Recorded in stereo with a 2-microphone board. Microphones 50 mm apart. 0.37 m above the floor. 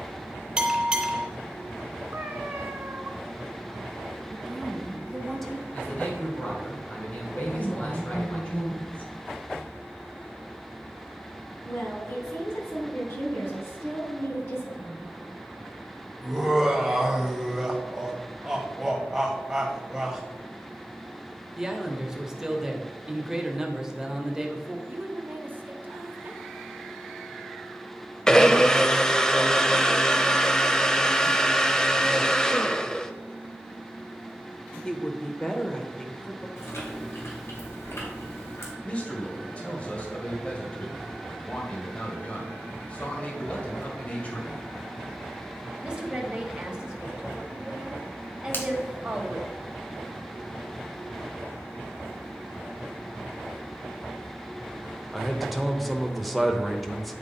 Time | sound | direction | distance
0.6 | a bell | 15° right (ahead or behind) | 1.7 m
2.1 | a cat meowing | 45° right (ahead or behind) | 1.2 m
4.3 | a woman speaking | 5° left (ahead or behind) | 1.7 m
5.7 | a man speaking | 30° left (ahead or behind) | 3.5 m
7.5 | a woman speaking | 30° left (ahead or behind) | 4 m
11.6 | a woman speaking | 55° left (ahead or behind) | 4 m
16.2 | laughter | 10° right (ahead or behind) | 1.6 m
21.6 | a man speaking | 10° right (ahead or behind) | 1.1 m
24.9 | a woman speaking | 40° right (ahead or behind) | 1.0 m
28.3 | a blender | 15° left (ahead or behind) | 0.6 m
34.9 | a woman speaking | 20° left (ahead or behind) | 1.0 m
36.6 | chewing | 55° left (ahead or behind) | 2.5 m
38.8 | a man speaking | 25° left (ahead or behind) | 1.8 m
45.8 | a woman speaking | 20° right (ahead or behind) | 1.6 m
48.5 | a finger snap | 40° left (ahead or behind) | 1.2 m
55.1 | a man speaking | centre (ahead or behind) | 0.9 m